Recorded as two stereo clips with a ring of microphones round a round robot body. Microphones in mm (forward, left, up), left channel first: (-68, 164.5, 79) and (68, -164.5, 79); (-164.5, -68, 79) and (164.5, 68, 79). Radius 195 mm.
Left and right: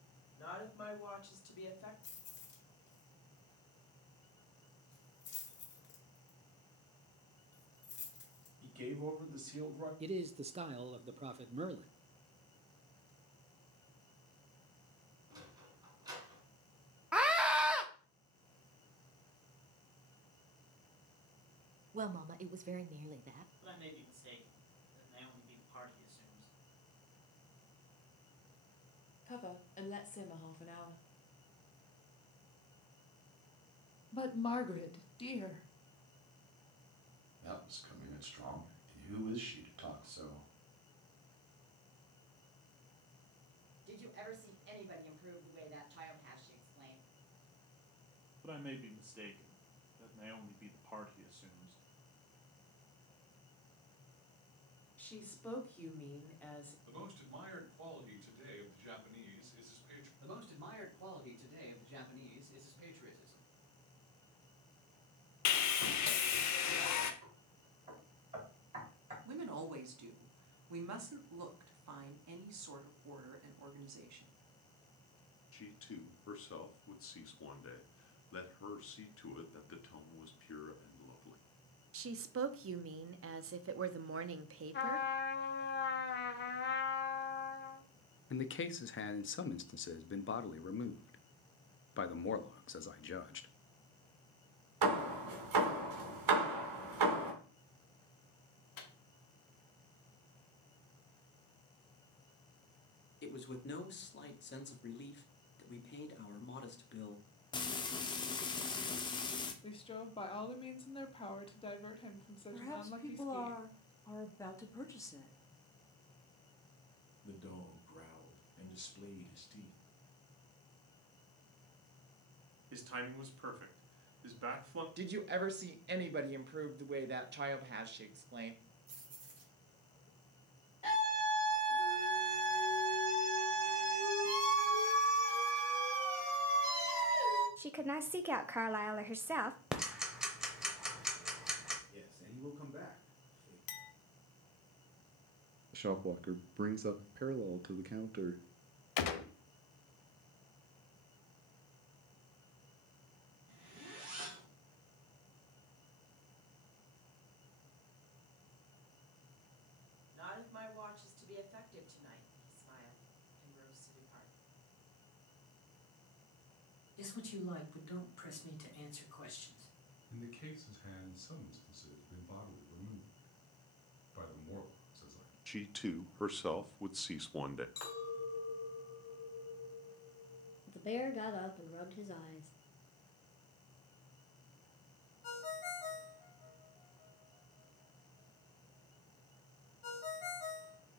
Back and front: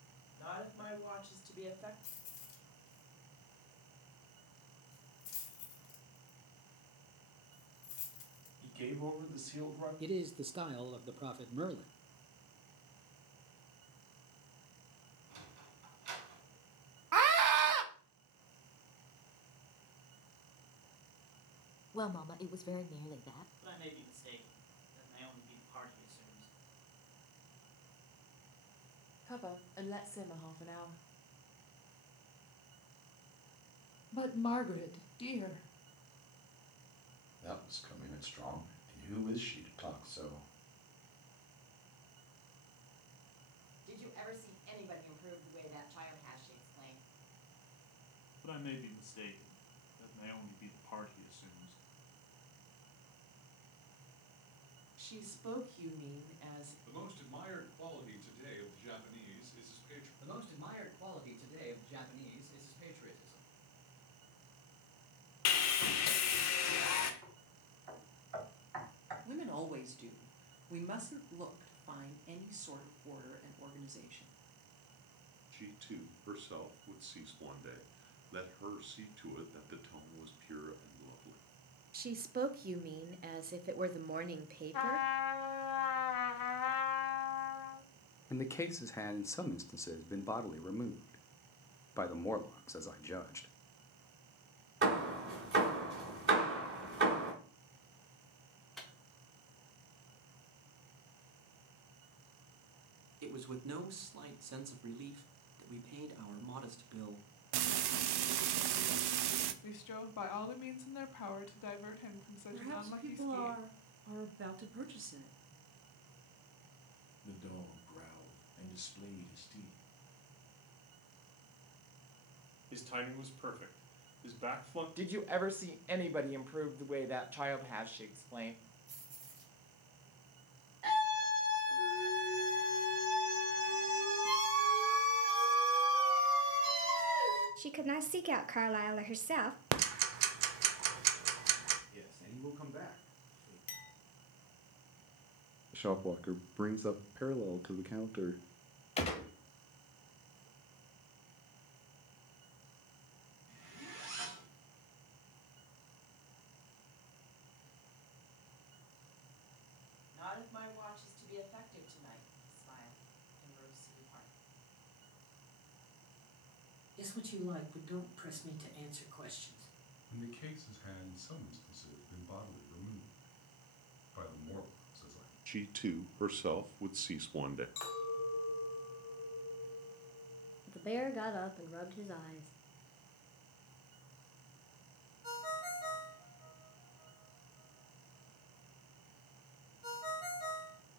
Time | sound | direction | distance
0.4 | a woman speaking | 165° left | 2.5 m
2.0 | keys jangling | 170° left | 1.5 m
8.6 | a man speaking | straight ahead | 4.5 m
10.0 | a man speaking | 25° right | 0.5 m
15.3 | a sliding door | 10° left | 1.6 m
17.1 | a scream | 20° left | 1.1 m
21.9 | a woman speaking | 95° right | 0.5 m
23.6 | a man speaking | 20° right | 2.5 m
29.3 | a woman speaking | 135° left | 1.0 m
34.1 | a woman speaking | 160° left | 1.1 m
37.4 | a man speaking | 60° right | 2.0 m
43.9 | a woman speaking | 10° right | 1.7 m
48.4 | a man speaking | 150° right | 0.9 m
55.0 | a woman speaking | 30° left | 1.9 m
56.9 | a man speaking | 15° right | 3.5 m
60.2 | a man speaking | 35° right | 3.5 m
65.5 | sawing | 155° left | 0.8 m
67.2 | knocking | straight ahead | 4.5 m
69.2 | a woman speaking | 45° right | 1.5 m
75.5 | a man speaking | 70° left | 1.3 m
81.9 | a woman speaking | 30° right | 0.8 m
84.7 | a trumpet | 175° left | 0.8 m
88.3 | a man speaking | 125° left | 0.7 m
94.8 | hammering | 40° right | 2.5 m
98.8 | a microwave | 115° left | 1.3 m
103.2 | a man speaking | 60° left | 1.2 m
107.5 | frying | 35° left | 0.6 m
109.6 | a woman speaking | 175° right | 1.1 m
112.5 | a woman speaking | 40° left | 1.3 m
117.2 | a man speaking | 155° left | 1.7 m
122.7 | a man speaking | 40° right | 1.5 m
125.0 | a woman speaking | 55° right | 1.0 m
128.9 | keys jangling | 35° right | 3.5 m
130.8 | a scream | 40° left | 2.5 m
137.6 | a woman speaking | 5° left | 0.7 m
139.7 | ticking | 20° left | 0.7 m
141.9 | a man speaking | 10° left | 2 m
143.7 | a clink | 140° left | 0.8 m
145.7 | a man speaking | 55° right | 0.6 m
149.0 | a gunshot | 130° left | 0.9 m
153.5 | a zipper | straight ahead | 4 m
160.1 | a woman speaking | 15° right | 4 m
167.0 | a man speaking | 95° left | 2 m
170.1 | a man speaking | 175° left | 2.5 m
175.5 | a man speaking | 25° left | 0.6 m
177.8 | a clink | 165° left | 1.7 m
180.7 | a woman speaking | 125° left | 0.8 m
185.2 | a ringtone | 105° left | 3 m